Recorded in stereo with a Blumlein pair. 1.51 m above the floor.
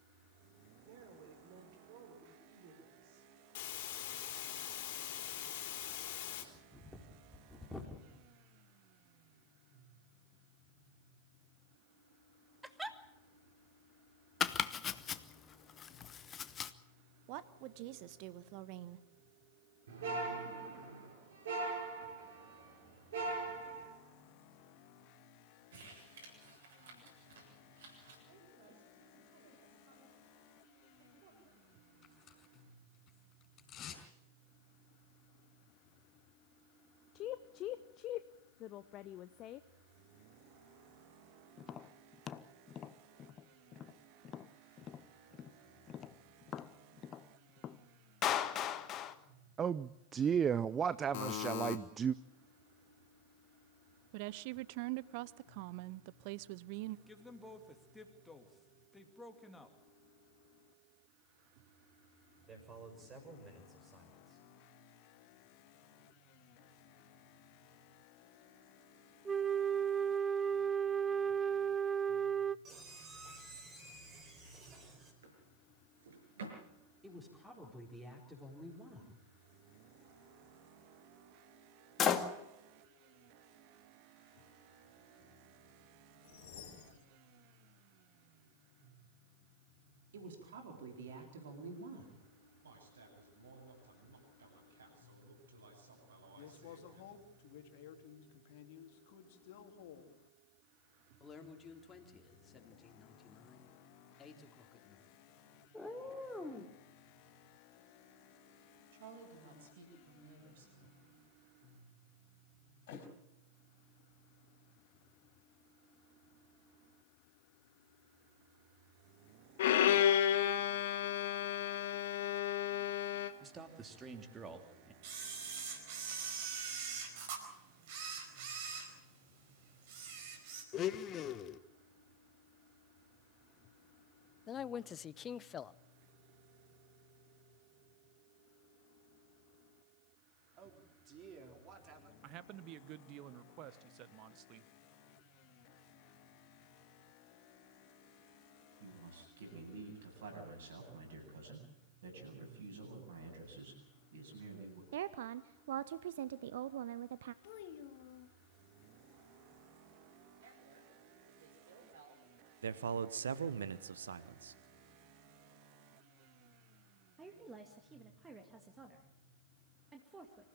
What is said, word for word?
Airway moved forward with eagerness. What would Jesus do with Lorraine? Chief, chief, chief, little Freddie would say. Oh dear, whatever shall I do? But as she returned across the common, the place was rein. Give them both a stiff dose. They've broken up. There followed several minutes of silence. It was probably the act of only one. It was probably the act of only one. This was a hope to which Ayrton's companions could still hold. Palermo, June twentieth, seventeen ninety-nine, eight o'clock at night. Ooh. Charlie did not speak from nerves. Stop the strange girl. Then I went to see King Philip. Oh dear, what happened? I happen to be a good deal in request, he said modestly. You must give me leave to flatter myself, my dear cousin, that your refusal of my addresses is merely... Thereupon, Walter presented the old woman with a pack. There followed several minutes of silence. I realized that even a pirate has his honor, and forthwith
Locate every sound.
0.8 s a woman speaking: 50° right, 5.5 m
3.5 s a hiss: 55° left, 3.5 m
6.5 s breathing: straight ahead, 3 m
12.6 s a giggle: 5° right, 1.4 m
14.4 s chopping: 25° left, 1.0 m
17.3 s a woman speaking: 45° right, 1.1 m
19.9 s a car horn: 60° right, 10 m
25.7 s crumpling: 60° right, 7.5 m
28.3 s a woman speaking: 55° right, 8 m
32.0 s tearing paper: 35° left, 5 m
37.1 s a woman speaking: 35° left, 0.7 m
41.6 s tapping: 25° left, 0.8 m
48.2 s a clap: 30° left, 1.3 m
49.6 s a man speaking: 20° right, 0.5 m
51.1 s a buzzer: 50° left, 1.7 m
54.1 s a woman speaking: 45° right, 0.7 m
57.1 s a man speaking: 5° left, 3 m
62.5 s a man speaking: 25° right, 6 m
69.2 s a flute: 15° right, 0.5 m
72.7 s a squeak: 25° right, 5.5 m
75.2 s a drawer: 65° right, 5.5 m
77.0 s a woman speaking: 5° right, 4.5 m
82.0 s a door slam: 25° left, 1.8 m
86.2 s a whoosh: 55° left, 3 m
90.1 s a woman speaking: 60° right, 4 m
92.6 s a man speaking: 70° right, 9 m
96.3 s a man speaking: 50° left, 3 m
101.2 s a man speaking: 20° left, 3.5 m
105.7 s a cat meowing: 5° left, 2.5 m
108.9 s a woman speaking: 60° right, 8.5 m
112.9 s a thud: 55° left, 4 m
119.6 s a violin: 55° left, 1.4 m
123.4 s a man speaking: 20° right, 3 m
125.0 s a camera shutter: 50° right, 4.5 m
130.7 s a blender: 30° left, 1.0 m
134.5 s a man speaking: 25° left, 0.6 m
140.6 s a man speaking: 30° right, 4 m
142.2 s a man speaking: 40° right, 1.1 m
148.8 s a man speaking: 65° right, 9 m
154.9 s a woman speaking: 60° right, 0.6 m
157.4 s a child speaking: 50° left, 2.0 m
160.4 s a man speaking: 65° right, 5.5 m
162.6 s a man speaking: 70° right, 1.0 m
167.2 s a woman speaking: 15° right, 2 m